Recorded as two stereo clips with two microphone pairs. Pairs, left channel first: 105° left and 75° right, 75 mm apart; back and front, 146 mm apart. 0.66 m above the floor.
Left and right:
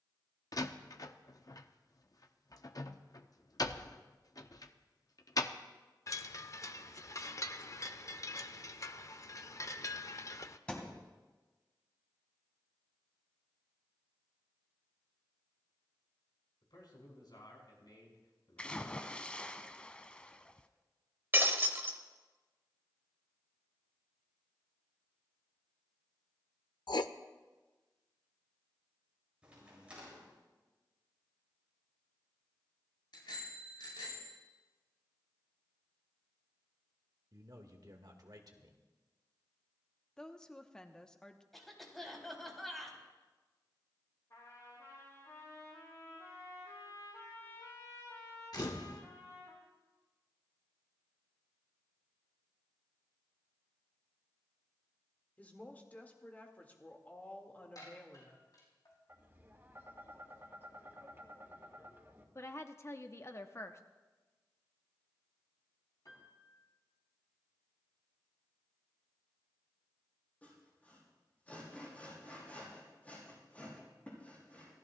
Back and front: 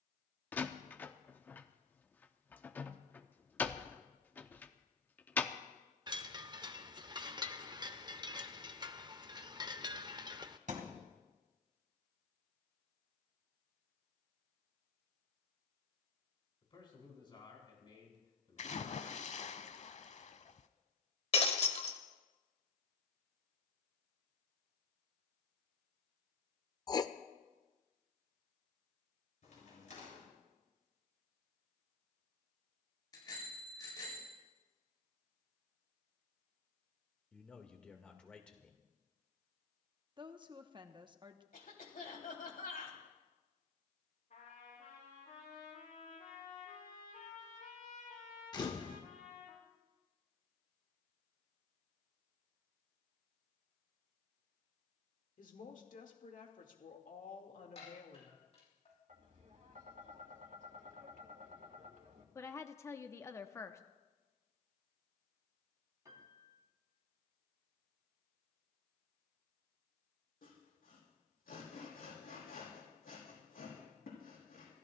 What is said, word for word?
The person who the Tsar had made the most... You know you dare not write to me. Those who offend us are... His most desperate efforts were all unavailing. But I had to tell you the other first.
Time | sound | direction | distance
0.5 | a door slam | 105° left | 0.7 m
6.1 | a chime | 60° left | 0.6 m
10.7 | a thud | 30° left | 2.5 m
16.6 | a man speaking | 125° left | 5.5 m
18.6 | a splash | 175° left | 0.8 m
21.3 | breaking glass | 140° right | 1.2 m
26.9 | writing | 120° left | 0.5 m
29.4 | a crack | 150° right | 8 m
33.1 | a bicycle bell | 115° left | 8 m
37.3 | a man speaking | 100° right | 1.9 m
40.2 | a woman speaking | 30° left | 0.9 m
41.5 | a cough | 170° right | 3.5 m
44.3 | a trumpet | 150° left | 8 m
48.5 | a camera shutter | 120° left | 1.5 m
55.4 | a woman speaking | 170° left | 2.0 m
57.8 | a chime | 135° left | 6 m
59.1 | tapping | 20° right | 2 m
62.4 | a woman speaking | 120° left | 0.8 m
66.0 | a piano | 65° left | 3.5 m
70.4 | sawing | 175° left | 5.5 m